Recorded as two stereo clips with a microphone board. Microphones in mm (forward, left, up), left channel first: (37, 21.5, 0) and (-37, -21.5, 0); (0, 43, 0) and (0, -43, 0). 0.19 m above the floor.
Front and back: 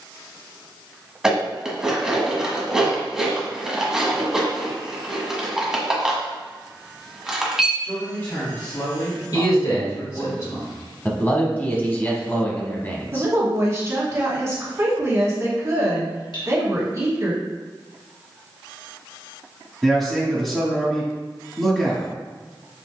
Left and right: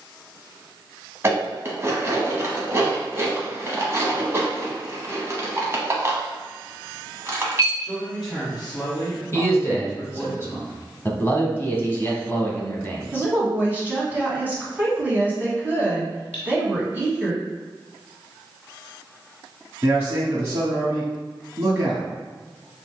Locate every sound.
1.2 s dishes clattering: 75° right, 1.1 m
7.8 s a man speaking: straight ahead, 1.8 m
9.3 s a man speaking: 40° left, 1.8 m
11.1 s a man speaking: 65° left, 1.1 m
13.1 s a woman speaking: 145° right, 1.5 m
16.3 s cutlery clinking: 15° left, 1.9 m
19.8 s a man speaking: 55° right, 1.3 m